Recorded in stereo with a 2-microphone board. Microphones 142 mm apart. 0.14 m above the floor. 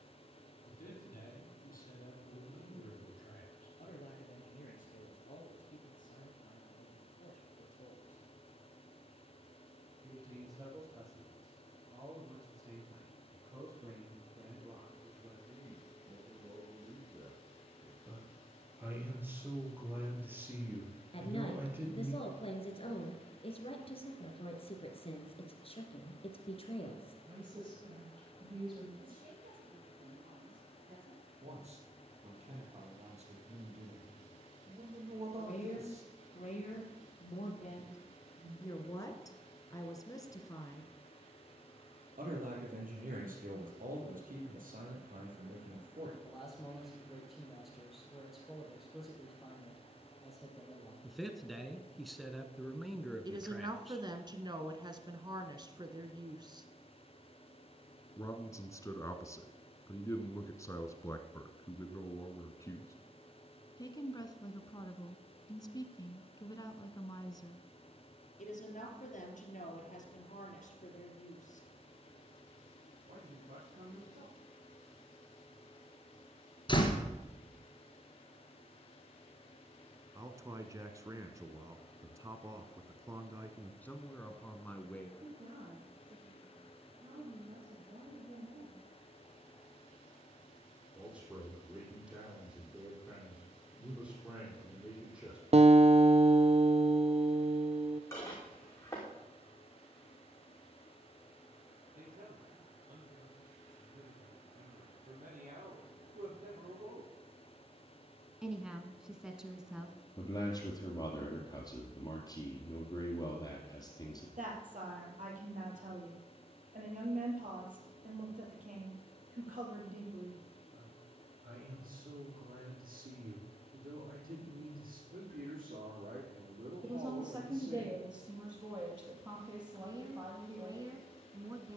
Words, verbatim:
Good today, we set up balloon river traps. What are lack of engineering skills always keeping cybercrime from moving forward towards goals? It contains several specimens, all emerged at the same time, close-grained granite rocks with weathered edges. Oh, well, I'll believe that. Uh, I am so glad to see you. At You know, I night, the didn't mean. soul claims its own. It's right to suffer for its secret sins, its shirking, its betrayals. I suspect these are. The ship has come clean once, hasn't it? Once, when Kennecott announced a new doom. What do you know about Greater, this? Greater, more bend. You're what? I was mystified. Utter lack of engineering skill was all that was keeping the silent crime from moving forward. The last moments of the great Two Masters, words full of exquisite refinement, as had been the light. The fifth day, he set up the remainder of the traps. It is enough for them to know it has been harnessed for their use. Robinson stood opposite, but he didn't look at Silas Blackburn, who was no longer accused. Taking breath like a prodigal, and speaking, give it out like a miser. It is enough for them to know it has been harnessed for their use. Why did you bust on himself? I'll try Jack's Ranch a while, but top off with the Klondike and somewhere upon my way. Good God, how you must have wanted to know. Elsfreda, breaking talons and bare fangs, Luna sprang on the naked chest. They tell me, under invisible powers, for many hours you have never awoke. Anyhow, she said to herself, but Blanche with her mother and her cousin, the Marquis, know very well that, as things... That, sire, I can now tell you. And the young man paused and looked at the king, who colored deeply. I am so glad to see you, though I didn't mean to... The Peters saw right from the little... It was on the second day of the steamer's voyage that Pompey selected five years later, more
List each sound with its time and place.
0.7 s a man speaking: 75° left (ahead or behind), 5.5 m
3.8 s a man speaking: 65° left (ahead or behind), 3 m
10.0 s a man speaking: 20° right (ahead or behind), 4 m
15.5 s a man speaking: 25° right (ahead or behind), 2.5 m
18.1 s a man speaking: 15° right (ahead or behind), 3.5 m
21.1 s a woman speaking: 40° left (ahead or behind), 2.5 m
27.3 s a woman speaking: 35° right (ahead or behind), 4.5 m
29.0 s a woman speaking: 75° right (ahead or behind), 7 m
31.4 s a man speaking: 45° right (ahead or behind), 4.5 m
35.4 s a woman speaking: 50° left (ahead or behind), 4 m
38.6 s a woman speaking: 25° left (ahead or behind), 1.9 m
42.2 s a man speaking: 70° right (ahead or behind), 4 m
46.2 s a man speaking: centre (ahead or behind), 3 m
51.0 s a man speaking: centre (ahead or behind), 1.2 m
53.2 s a woman speaking: 30° right (ahead or behind), 1.2 m
58.2 s a man speaking: 20° left (ahead or behind), 1.1 m
63.8 s a woman speaking: 25° left (ahead or behind), 1.1 m
68.4 s a woman speaking: 60° left (ahead or behind), 3 m
73.1 s a man speaking: 75° right (ahead or behind), 4.5 m
76.7 s a door slam: 35° left (ahead or behind), 2 m
80.2 s a man speaking: 20° right (ahead or behind), 1.1 m
83.8 s a man speaking: 10° left (ahead or behind), 1.3 m
85.2 s a woman speaking: 40° right (ahead or behind), 5.5 m
91.0 s a man speaking: 5° right (ahead or behind), 5 m
95.5 s a guitar: 45° right (ahead or behind), 0.8 m
98.1 s dishes clattering: 20° left (ahead or behind), 6.5 m
102.0 s a man speaking: 65° right (ahead or behind), 5.5 m
108.4 s a woman speaking: 5° right (ahead or behind), 1.4 m
110.2 s a man speaking: 25° left (ahead or behind), 2 m
114.4 s a woman speaking: 65° right (ahead or behind), 4 m
120.7 s a man speaking: 75° right (ahead or behind), 7 m
125.1 s a man speaking: 75° right (ahead or behind), 7.5 m
126.8 s a woman speaking: 30° right (ahead or behind), 3 m
129.8 s a woman speaking: 25° right (ahead or behind), 1.1 m